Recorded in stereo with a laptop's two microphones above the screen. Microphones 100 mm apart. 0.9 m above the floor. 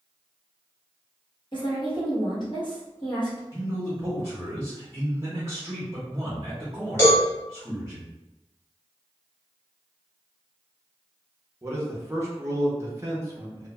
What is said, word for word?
Is there anything you want, miss? He asked. You know the poulterers in the next street but one at the corner, Scrooge. What is the first rule of defense when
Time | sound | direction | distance
1.5 | a woman speaking | 45° left (ahead or behind) | 1.2 m
3.5 | a man speaking | 30° right (ahead or behind) | 0.9 m
7.0 | a cowbell | 25° left (ahead or behind) | 1.6 m
11.6 | a man speaking | 25° right (ahead or behind) | 0.7 m